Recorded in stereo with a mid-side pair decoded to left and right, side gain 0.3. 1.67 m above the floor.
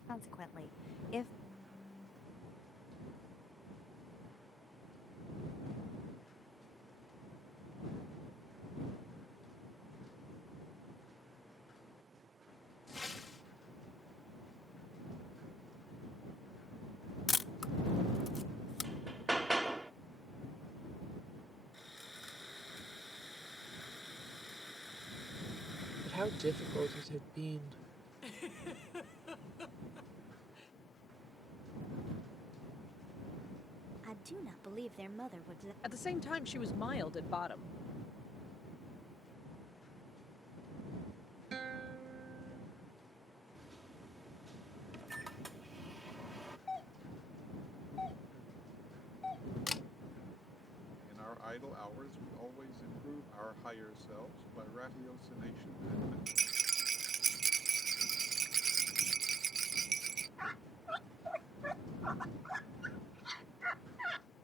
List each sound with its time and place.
0.1 s a woman speaking: 60° left
1.4 s a phone buzzing: 15° left
12.9 s a whoosh: 35° left
17.3 s a camera shutter: 45° left
18.8 s hammering: 20° right
21.7 s sawing: 10° left
26.1 s a woman speaking: 40° right
28.2 s a giggle: 35° left
34.0 s a woman speaking: 25° right
35.8 s a woman speaking: 50° left
41.5 s a guitar: 65° right
43.5 s a microwave: 15° right
46.7 s a doorbell: 35° left
49.7 s a camera shutter: 35° left
51.1 s a man speaking: 5° right
56.3 s a rattle: 65° right
60.4 s a squeak: 5° right